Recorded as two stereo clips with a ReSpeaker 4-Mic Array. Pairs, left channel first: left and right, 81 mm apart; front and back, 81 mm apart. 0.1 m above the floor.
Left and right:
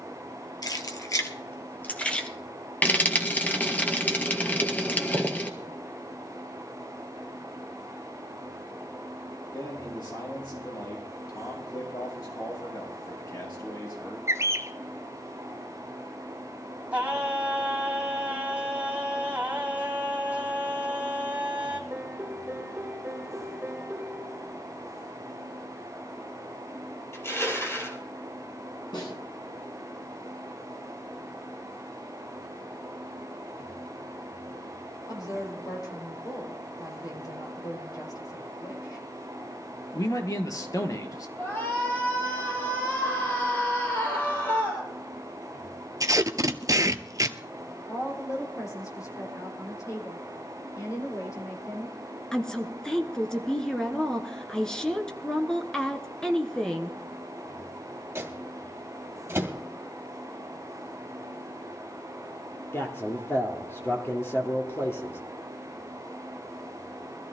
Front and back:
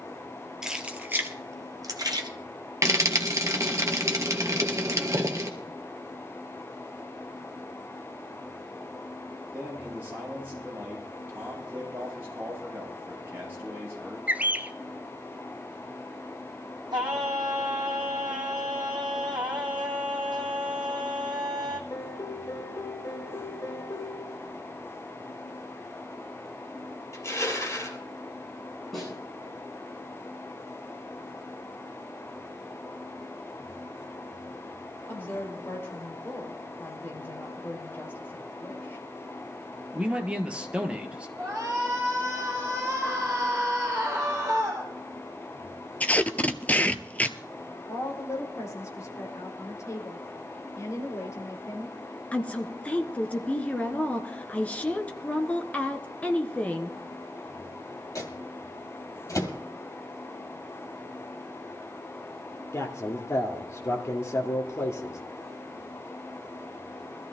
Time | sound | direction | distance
0.6 | keys jangling | 100° left | 1.3 m
2.8 | frying | 150° left | 1.7 m
9.5 | a man speaking | 115° left | 7 m
14.3 | a bird | 120° right | 0.6 m
16.9 | singing | 160° right | 2 m
21.9 | a piano | 25° right | 2 m
27.1 | crushing | 40° left | 3 m
28.9 | a snare drum | 90° left | 9 m
35.1 | a woman speaking | 60° left | 4.5 m
39.9 | a man speaking | 110° left | 1.7 m
41.4 | a shout | 140° left | 4 m
46.0 | tape being pulled | 65° right | 0.7 m
47.9 | a woman speaking | 50° left | 4 m
52.3 | a woman speaking | 25° left | 1.1 m
58.1 | a microwave | 35° right | 2 m
62.7 | a man speaking | 40° left | 2.5 m